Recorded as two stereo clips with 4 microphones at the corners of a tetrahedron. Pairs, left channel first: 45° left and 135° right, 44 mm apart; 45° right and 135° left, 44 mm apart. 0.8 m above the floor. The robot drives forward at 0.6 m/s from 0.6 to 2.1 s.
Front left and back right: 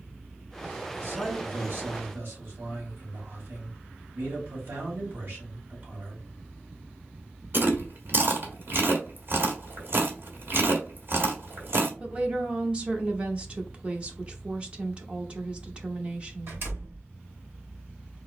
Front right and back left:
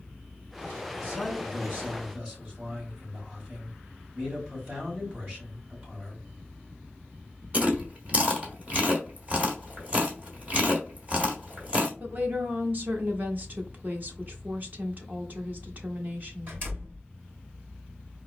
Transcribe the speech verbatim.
The silent voice underneath us was lying in the offing made a profound impression upon our But later on, certain events took place which forced him to alter his determination.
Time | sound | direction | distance
1.0 | a man speaking | 170° right | 3 m
7.5 | chewing | 175° right | 1.4 m
12.0 | a woman speaking | 165° left | 1.0 m
16.5 | a door slam | straight behind | 3 m